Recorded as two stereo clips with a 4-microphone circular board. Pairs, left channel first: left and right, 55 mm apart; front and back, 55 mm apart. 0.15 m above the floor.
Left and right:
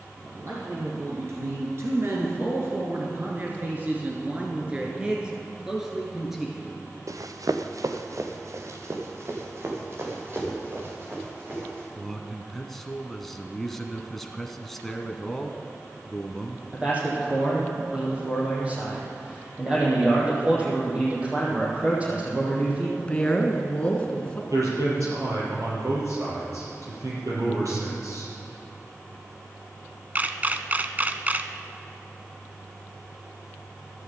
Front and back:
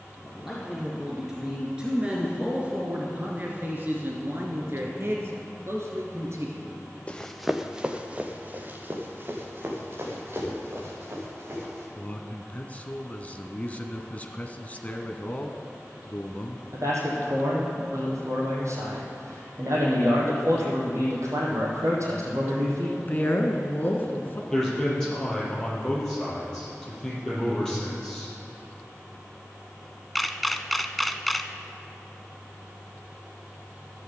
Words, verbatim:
Likely to fall between two men fall forward upon their faces and lying with their heads closely contiguous. Block and pencil as the reason of his presence there at all. Golem. A basket of corn was on the floor by your side, and out in the yard the poultry were beginning to clamor a protest above their new feed. Bear and wolf and pup. There's been time on both sides to think them over since.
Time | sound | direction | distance
0.2 | a man speaking | 95° right | 3 m
7.1 | running footsteps | 70° right | 1.1 m
11.9 | a man speaking | 10° left | 1.2 m
16.7 | a man speaking | 155° right | 5 m
23.0 | a woman speaking | 35° left | 2 m
24.5 | a man speaking | 80° right | 5.5 m
30.1 | a camera shutter | 85° right | 0.8 m